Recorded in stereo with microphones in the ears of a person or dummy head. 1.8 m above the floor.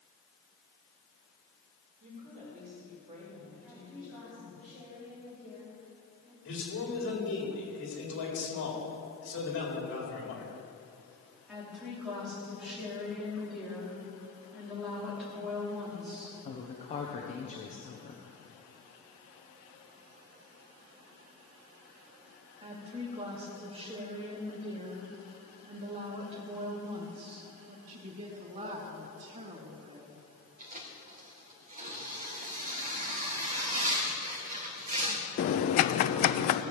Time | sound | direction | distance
2.0 | a woman speaking | 35° right (ahead or behind) | 5 m
3.6 | a woman speaking | 10° left (ahead or behind) | 4 m
6.5 | a man speaking | 70° left (ahead or behind) | 4.5 m
11.5 | a woman speaking | centre (ahead or behind) | 3.5 m
16.4 | a woman speaking | 40° left (ahead or behind) | 1.1 m
22.6 | a woman speaking | 25° right (ahead or behind) | 1.4 m
27.9 | a woman speaking | 35° right (ahead or behind) | 2.5 m
30.6 | tearing paper | 40° right (ahead or behind) | 1.9 m
35.4 | typing on a keyboard | 45° left (ahead or behind) | 0.5 m